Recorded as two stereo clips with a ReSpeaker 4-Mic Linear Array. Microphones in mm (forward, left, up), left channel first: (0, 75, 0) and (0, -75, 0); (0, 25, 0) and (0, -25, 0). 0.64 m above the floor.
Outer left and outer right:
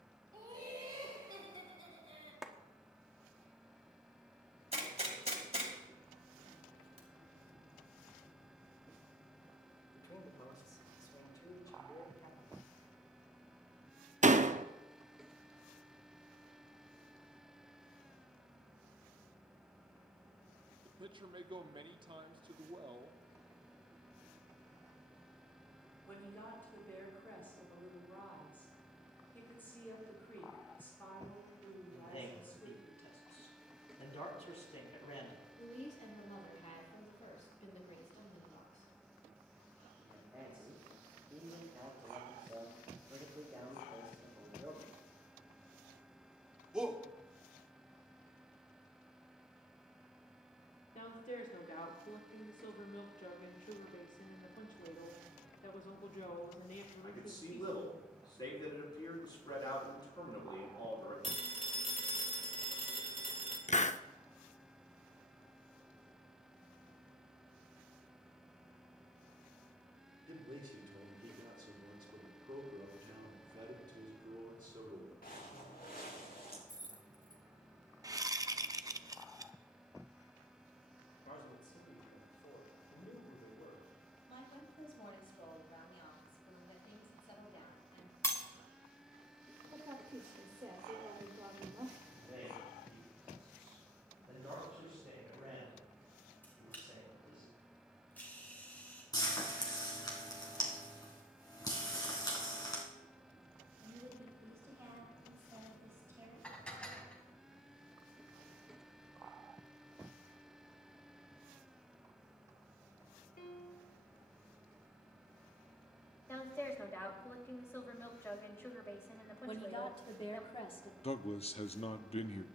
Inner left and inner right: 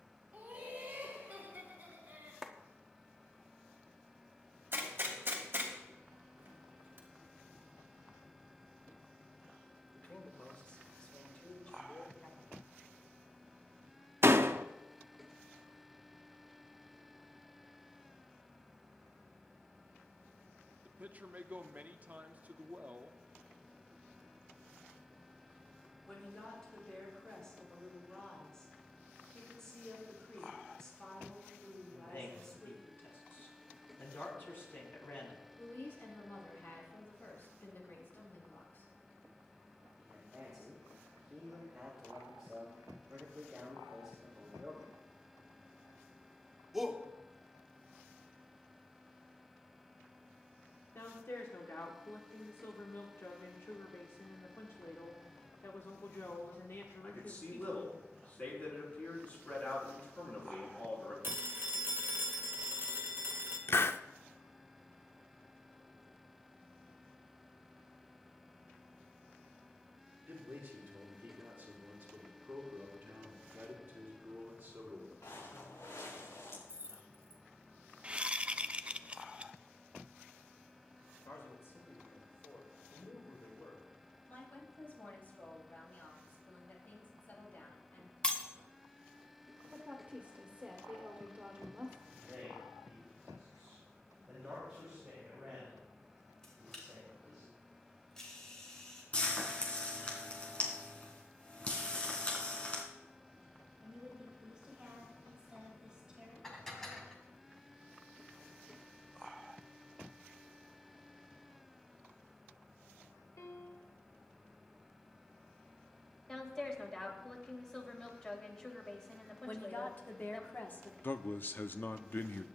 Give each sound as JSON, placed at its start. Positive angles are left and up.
{"t": 0.3, "sound": "laughter", "side_deg": -25, "distance_m": 5.0}
{"t": 2.4, "sound": "a clap", "side_deg": 0, "distance_m": 1.0}
{"t": 4.7, "sound": "a gunshot", "side_deg": -45, "distance_m": 3.0}
{"t": 9.9, "sound": "a man speaking", "side_deg": 25, "distance_m": 3.0}
{"t": 14.2, "sound": "a door slam", "side_deg": -55, "distance_m": 0.6}
{"t": 20.9, "sound": "a man speaking", "side_deg": -35, "distance_m": 0.9}
{"t": 26.1, "sound": "a woman speaking", "side_deg": 10, "distance_m": 7.0}
{"t": 31.9, "sound": "a man speaking", "side_deg": 45, "distance_m": 6.0}
{"t": 35.6, "sound": "a woman speaking", "side_deg": 50, "distance_m": 3.5}
{"t": 40.0, "sound": "a man speaking", "side_deg": -10, "distance_m": 4.0}
{"t": 46.7, "sound": "a shout", "side_deg": -5, "distance_m": 1.4}
{"t": 51.0, "sound": "a woman speaking", "side_deg": 60, "distance_m": 1.7}
{"t": 57.0, "sound": "a man speaking", "side_deg": 30, "distance_m": 5.5}
{"t": 61.2, "sound": "a phone ringing", "side_deg": -50, "distance_m": 2.0}
{"t": 63.7, "sound": "a hiss", "side_deg": 55, "distance_m": 0.5}
{"t": 70.3, "sound": "a man speaking", "side_deg": -35, "distance_m": 5.0}
{"t": 75.2, "sound": "footsteps", "side_deg": 75, "distance_m": 3.5}
{"t": 76.7, "sound": "keys jangling", "side_deg": -60, "distance_m": 1.2}
{"t": 78.0, "sound": "a whoosh", "side_deg": -25, "distance_m": 0.5}
{"t": 81.2, "sound": "a man speaking", "side_deg": 60, "distance_m": 3.0}
{"t": 84.3, "sound": "a woman speaking", "side_deg": 35, "distance_m": 4.0}
{"t": 88.2, "sound": "breaking glass", "side_deg": 20, "distance_m": 1.8}
{"t": 89.7, "sound": "a woman speaking", "side_deg": -25, "distance_m": 1.7}
{"t": 92.1, "sound": "a man speaking", "side_deg": -10, "distance_m": 7.0}
{"t": 96.4, "sound": "a camera shutter", "side_deg": 10, "distance_m": 4.0}
{"t": 99.1, "sound": "frying", "side_deg": 25, "distance_m": 3.0}
{"t": 103.8, "sound": "a woman speaking", "side_deg": -20, "distance_m": 4.5}
{"t": 106.4, "sound": "dishes clattering", "side_deg": 5, "distance_m": 3.0}
{"t": 113.4, "sound": "a piano", "side_deg": 75, "distance_m": 1.4}
{"t": 116.3, "sound": "a woman speaking", "side_deg": 15, "distance_m": 3.0}
{"t": 119.5, "sound": "a woman speaking", "side_deg": 35, "distance_m": 1.7}
{"t": 121.0, "sound": "a man speaking", "side_deg": 40, "distance_m": 0.7}